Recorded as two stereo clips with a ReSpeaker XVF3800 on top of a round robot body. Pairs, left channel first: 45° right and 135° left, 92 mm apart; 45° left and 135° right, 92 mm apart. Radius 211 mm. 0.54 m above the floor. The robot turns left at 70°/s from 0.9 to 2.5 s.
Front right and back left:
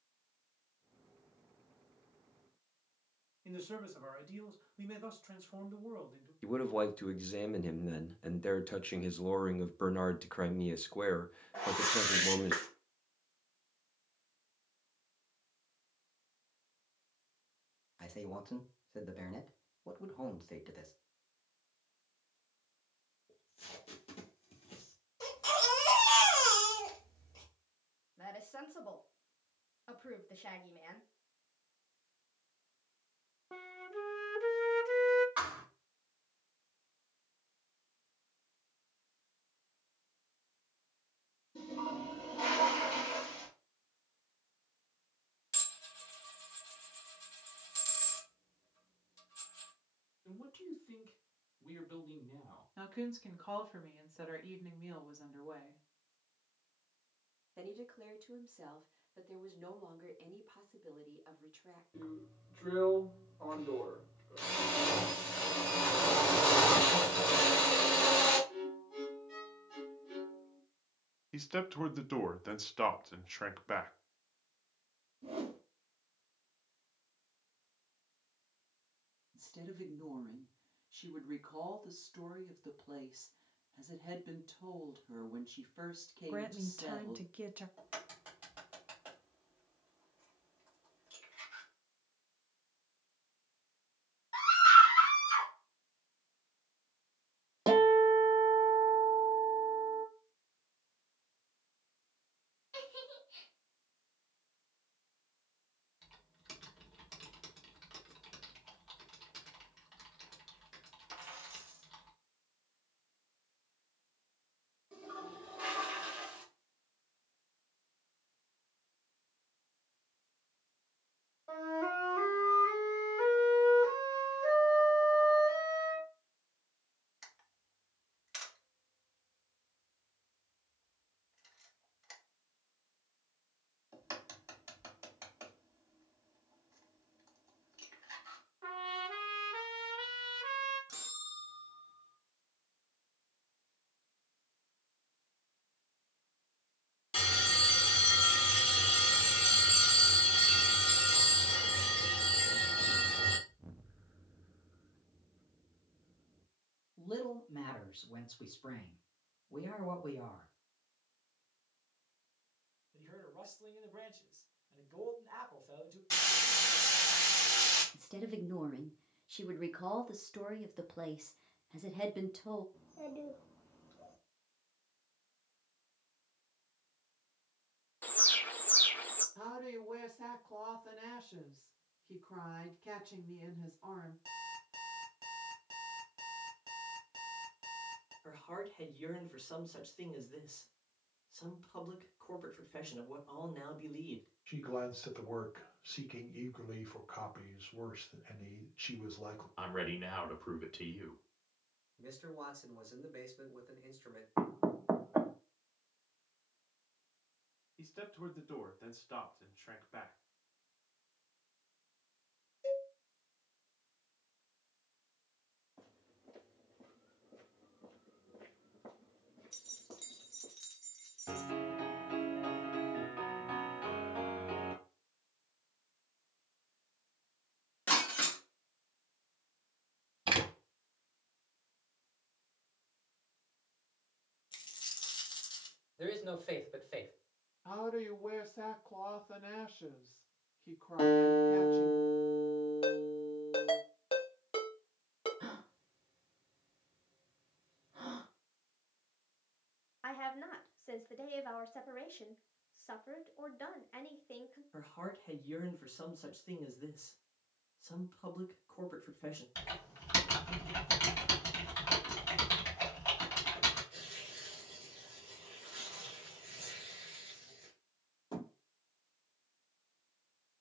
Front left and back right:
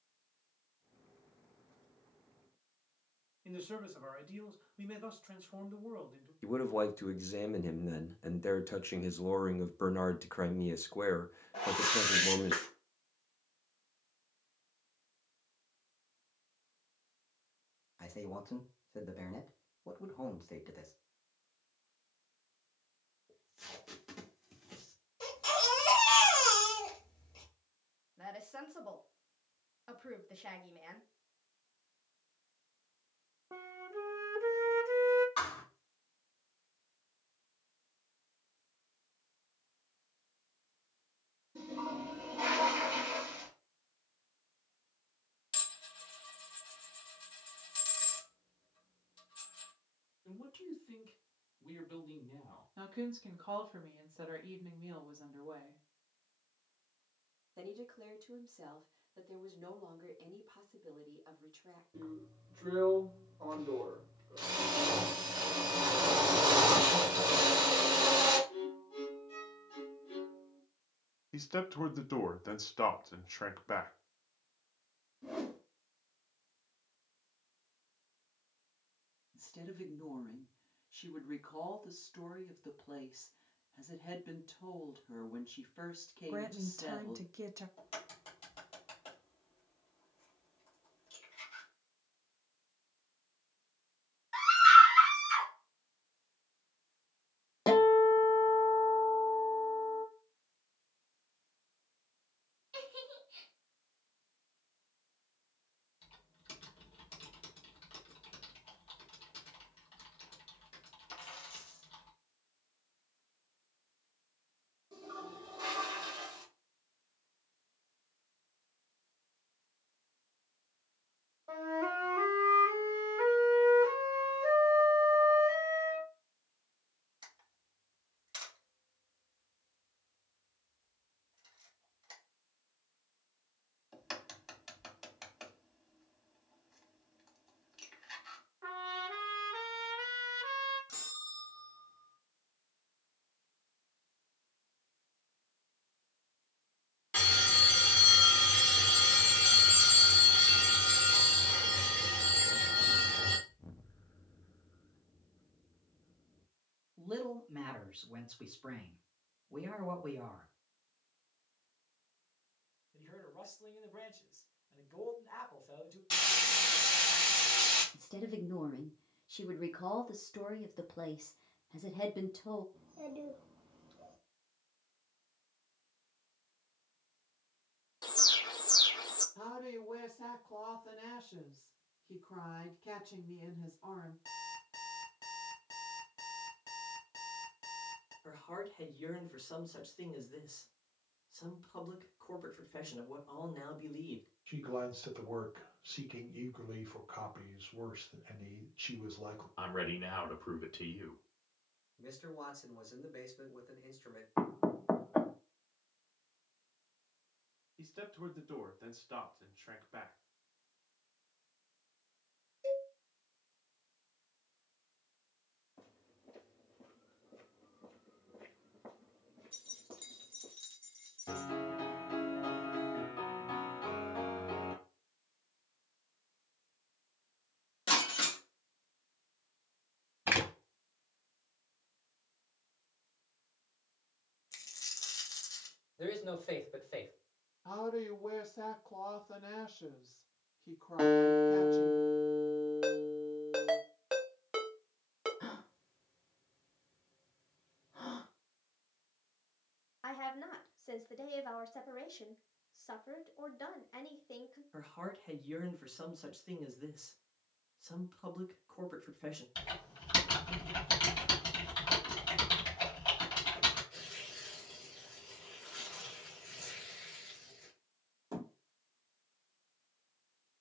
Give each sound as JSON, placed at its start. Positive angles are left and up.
{"t": 3.5, "sound": "a man speaking", "azimuth_deg": 170, "distance_m": 1.2}
{"t": 6.4, "sound": "a man speaking", "azimuth_deg": 15, "distance_m": 0.7}
{"t": 11.5, "sound": "a whoosh", "azimuth_deg": 30, "distance_m": 0.6}
{"t": 18.0, "sound": "a man speaking", "azimuth_deg": 35, "distance_m": 1.0}
{"t": 23.3, "sound": "tape being pulled", "azimuth_deg": -50, "distance_m": 0.7}
{"t": 25.2, "sound": "a baby crying", "azimuth_deg": 10, "distance_m": 1.1}
{"t": 28.2, "sound": "a woman speaking", "azimuth_deg": -65, "distance_m": 1.1}
{"t": 33.5, "sound": "a flute", "azimuth_deg": -130, "distance_m": 0.6}
{"t": 35.4, "sound": "a thud", "azimuth_deg": 60, "distance_m": 1.2}
{"t": 41.5, "sound": "a toilet flushing", "azimuth_deg": -80, "distance_m": 1.7}
{"t": 45.5, "sound": "dishes clattering", "azimuth_deg": 10, "distance_m": 1.4}
{"t": 50.2, "sound": "a man speaking", "azimuth_deg": 20, "distance_m": 2.0}
{"t": 52.8, "sound": "a woman speaking", "azimuth_deg": -145, "distance_m": 1.5}
{"t": 57.6, "sound": "a woman speaking", "azimuth_deg": -155, "distance_m": 1.4}
{"t": 61.9, "sound": "a drill", "azimuth_deg": -120, "distance_m": 2.0}
{"t": 68.5, "sound": "a violin", "azimuth_deg": 50, "distance_m": 1.3}
{"t": 71.3, "sound": "a man speaking", "azimuth_deg": 50, "distance_m": 0.7}
{"t": 75.2, "sound": "a whoosh", "azimuth_deg": 140, "distance_m": 0.5}
{"t": 79.3, "sound": "a woman speaking", "azimuth_deg": 90, "distance_m": 1.3}
{"t": 86.3, "sound": "a woman speaking", "azimuth_deg": -165, "distance_m": 0.6}
{"t": 87.8, "sound": "a crack", "azimuth_deg": 60, "distance_m": 0.8}
{"t": 94.3, "sound": "a scream", "azimuth_deg": -45, "distance_m": 1.4}
{"t": 97.7, "sound": "a guitar", "azimuth_deg": 90, "distance_m": 0.7}
{"t": 102.7, "sound": "a giggle", "azimuth_deg": -105, "distance_m": 1.6}
{"t": 106.0, "sound": "typing on a keyboard", "azimuth_deg": 45, "distance_m": 1.0}
{"t": 111.1, "sound": "a dropped coin", "azimuth_deg": 65, "distance_m": 0.8}
{"t": 114.9, "sound": "a toilet flushing", "azimuth_deg": -155, "distance_m": 1.0}
{"t": 121.5, "sound": "a flute", "azimuth_deg": -100, "distance_m": 1.9}
{"t": 127.2, "sound": "a camera shutter", "azimuth_deg": -140, "distance_m": 1.5}
{"t": 133.9, "sound": "a crack", "azimuth_deg": 140, "distance_m": 1.3}
{"t": 138.6, "sound": "a trumpet", "azimuth_deg": 175, "distance_m": 0.5}
{"t": 140.9, "sound": "a bell", "azimuth_deg": 90, "distance_m": 1.2}
{"t": 147.1, "sound": "a bell", "azimuth_deg": -30, "distance_m": 1.0}
{"t": 153.5, "sound": "an explosion", "azimuth_deg": 75, "distance_m": 0.6}
{"t": 157.0, "sound": "a man speaking", "azimuth_deg": -60, "distance_m": 1.2}
{"t": 162.9, "sound": "a man speaking", "azimuth_deg": 85, "distance_m": 1.6}
{"t": 166.1, "sound": "frying", "azimuth_deg": 10, "distance_m": 1.2}
{"t": 167.9, "sound": "a woman speaking", "azimuth_deg": 50, "distance_m": 0.7}
{"t": 172.7, "sound": "a child speaking", "azimuth_deg": -110, "distance_m": 0.7}
{"t": 178.0, "sound": "an alarm", "azimuth_deg": 20, "distance_m": 0.6}
{"t": 179.3, "sound": "a woman speaking", "azimuth_deg": 60, "distance_m": 1.4}
{"t": 184.2, "sound": "an alarm clock", "azimuth_deg": 90, "distance_m": 0.9}
{"t": 188.2, "sound": "a man speaking", "azimuth_deg": 30, "distance_m": 1.8}
{"t": 194.5, "sound": "a man speaking", "azimuth_deg": -120, "distance_m": 1.7}
{"t": 199.6, "sound": "a man speaking", "azimuth_deg": 35, "distance_m": 1.8}
{"t": 202.0, "sound": "a man speaking", "azimuth_deg": 75, "distance_m": 2.0}
{"t": 204.4, "sound": "knocking", "azimuth_deg": 100, "distance_m": 0.6}
{"t": 207.8, "sound": "a man speaking", "azimuth_deg": -110, "distance_m": 1.7}
{"t": 212.6, "sound": "a cowbell", "azimuth_deg": -95, "distance_m": 1.5}
{"t": 215.8, "sound": "footsteps", "azimuth_deg": 40, "distance_m": 1.8}
{"t": 219.5, "sound": "keys jangling", "azimuth_deg": -135, "distance_m": 1.2}
{"t": 221.3, "sound": "a piano", "azimuth_deg": 65, "distance_m": 1.8}
{"t": 227.9, "sound": "breaking glass", "azimuth_deg": 25, "distance_m": 1.2}
{"t": 230.3, "sound": "a door slam", "azimuth_deg": 160, "distance_m": 0.7}
{"t": 234.5, "sound": "a dropped coin", "azimuth_deg": -10, "distance_m": 0.5}
{"t": 236.0, "sound": "a man speaking", "azimuth_deg": 55, "distance_m": 1.9}
{"t": 237.7, "sound": "a woman speaking", "azimuth_deg": 15, "distance_m": 1.1}
{"t": 241.0, "sound": "a guitar", "azimuth_deg": -60, "distance_m": 0.9}
{"t": 242.8, "sound": "a ringtone", "azimuth_deg": -55, "distance_m": 0.9}
{"t": 245.4, "sound": "a gasp", "azimuth_deg": 100, "distance_m": 0.7}
{"t": 250.0, "sound": "a woman speaking", "azimuth_deg": 15, "distance_m": 1.0}
{"t": 254.7, "sound": "a man speaking", "azimuth_deg": -55, "distance_m": 1.1}
{"t": 259.6, "sound": "typing on a keyboard", "azimuth_deg": 15, "distance_m": 1.7}
{"t": 263.9, "sound": "tearing paper", "azimuth_deg": 120, "distance_m": 0.5}
{"t": 268.3, "sound": "a thud", "azimuth_deg": -90, "distance_m": 1.5}